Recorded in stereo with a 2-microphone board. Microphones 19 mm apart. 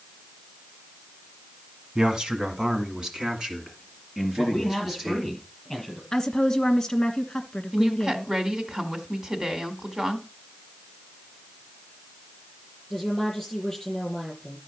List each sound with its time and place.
1.9 s a man speaking: 55° right (ahead or behind), 1.7 m; by 5.4 s 25° right (ahead or behind), 3.5 m
4.4 s a man speaking: 15° left (ahead or behind), 6.5 m
6.1 s a woman speaking: 40° left (ahead or behind), 1.3 m
7.7 s a woman speaking: 45° right (ahead or behind), 1.8 m
12.9 s a woman speaking: 25° left (ahead or behind), 7.5 m